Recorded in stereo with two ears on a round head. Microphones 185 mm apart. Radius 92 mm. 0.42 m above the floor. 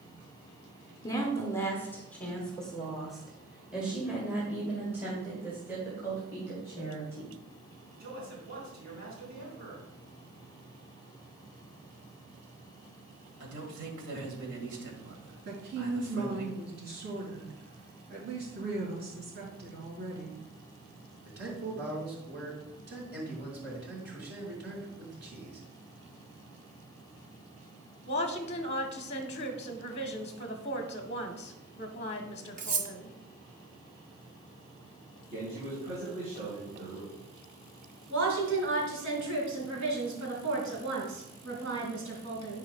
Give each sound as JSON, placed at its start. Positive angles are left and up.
{"t": 1.0, "sound": "a woman speaking", "side_deg": 20, "distance_m": 1.4}
{"t": 8.0, "sound": "a man speaking", "side_deg": -50, "distance_m": 4.5}
{"t": 13.4, "sound": "a man speaking", "side_deg": -60, "distance_m": 2.0}
{"t": 15.4, "sound": "a woman speaking", "side_deg": -55, "distance_m": 4.0}
{"t": 21.2, "sound": "a man speaking", "side_deg": -55, "distance_m": 4.5}
{"t": 28.1, "sound": "a woman speaking", "side_deg": 30, "distance_m": 0.8}
{"t": 32.6, "sound": "cutlery clinking", "side_deg": -40, "distance_m": 1.0}
{"t": 35.3, "sound": "a man speaking", "side_deg": -35, "distance_m": 4.5}
{"t": 38.1, "sound": "a woman speaking", "side_deg": -70, "distance_m": 3.5}